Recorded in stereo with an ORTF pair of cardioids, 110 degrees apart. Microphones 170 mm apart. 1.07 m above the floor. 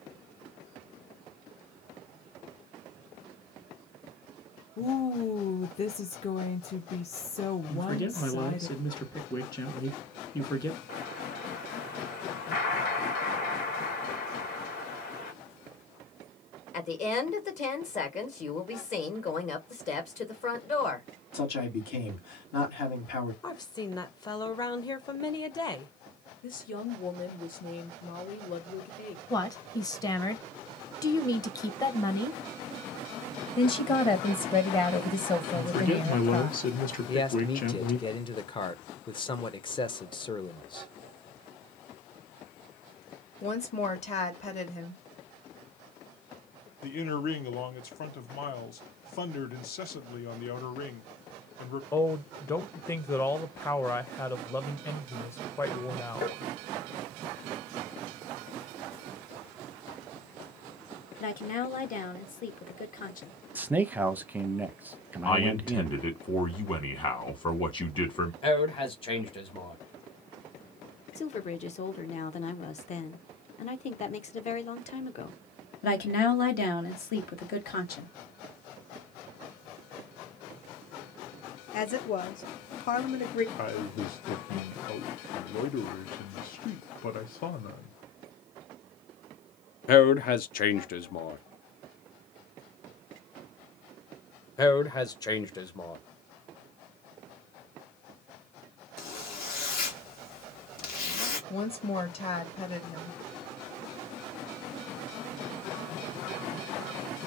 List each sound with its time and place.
4.8 s a woman speaking: 40° left, 0.7 m
7.7 s a man speaking: 25° left, 1.3 m
10.9 s an explosion: 60° left, 1.5 m
16.7 s a woman speaking: 45° left, 1.4 m
21.3 s a man speaking: 70° left, 1.8 m
23.4 s a woman speaking: 25° left, 0.7 m
26.4 s a woman speaking: 55° left, 1.2 m
29.3 s a woman speaking: 20° left, 0.8 m
33.6 s a woman speaking: 30° left, 1.1 m
35.5 s a man speaking: 55° left, 1.1 m
37.1 s a man speaking: 30° left, 0.6 m
43.4 s a woman speaking: 40° left, 1.2 m
46.8 s a man speaking: 65° left, 0.9 m
51.9 s a man speaking: 15° left, 0.6 m
56.2 s tapping: 65° left, 1.6 m
61.2 s a woman speaking: 50° left, 1.1 m
63.5 s a man speaking: 10° right, 0.6 m
65.2 s a man speaking: 30° left, 1.5 m
68.4 s a man speaking: 35° left, 1.5 m
71.2 s a woman speaking: 45° left, 0.7 m
75.8 s a woman speaking: 70° left, 1.3 m
81.7 s a woman speaking: 55° left, 0.6 m
83.5 s a man speaking: 60° left, 0.6 m
89.9 s a man speaking: 60° left, 0.6 m
94.6 s a man speaking: 25° left, 0.7 m
99.0 s a zipper: 65° left, 1.2 m
101.5 s a woman speaking: 35° left, 1.2 m